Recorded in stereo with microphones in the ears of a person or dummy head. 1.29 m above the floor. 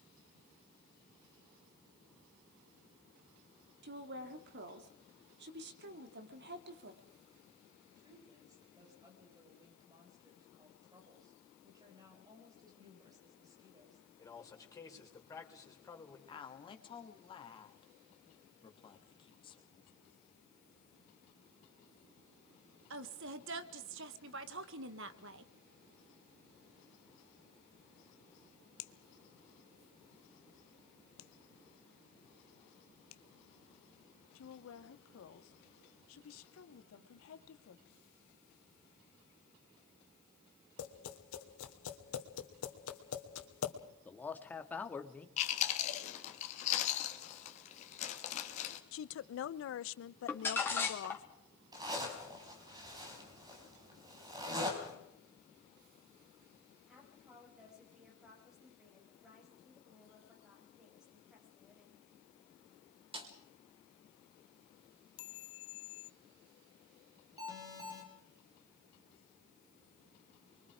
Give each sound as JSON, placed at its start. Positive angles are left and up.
{"t": 3.8, "sound": "a woman speaking", "side_deg": -65, "distance_m": 2.5}
{"t": 7.9, "sound": "a woman speaking", "side_deg": -15, "distance_m": 6.0}
{"t": 14.2, "sound": "a man speaking", "side_deg": 15, "distance_m": 4.0}
{"t": 16.3, "sound": "a man speaking", "side_deg": 25, "distance_m": 3.0}
{"t": 22.9, "sound": "a woman speaking", "side_deg": -70, "distance_m": 1.6}
{"t": 28.8, "sound": "a finger snap", "side_deg": 70, "distance_m": 1.1}
{"t": 34.4, "sound": "a woman speaking", "side_deg": 85, "distance_m": 1.9}
{"t": 40.8, "sound": "tapping", "side_deg": 80, "distance_m": 2.5}
{"t": 44.0, "sound": "a man speaking", "side_deg": 5, "distance_m": 2.0}
{"t": 45.4, "sound": "chewing", "side_deg": 45, "distance_m": 2.5}
{"t": 48.9, "sound": "a woman speaking", "side_deg": 70, "distance_m": 0.7}
{"t": 50.3, "sound": "crumpling", "side_deg": 10, "distance_m": 3.0}
{"t": 51.7, "sound": "a zipper", "side_deg": -20, "distance_m": 4.5}
{"t": 56.9, "sound": "a woman speaking", "side_deg": 0, "distance_m": 7.5}
{"t": 63.1, "sound": "a snare drum", "side_deg": -35, "distance_m": 3.5}
{"t": 65.2, "sound": "a chime", "side_deg": 80, "distance_m": 0.9}
{"t": 67.4, "sound": "an alarm", "side_deg": -15, "distance_m": 4.5}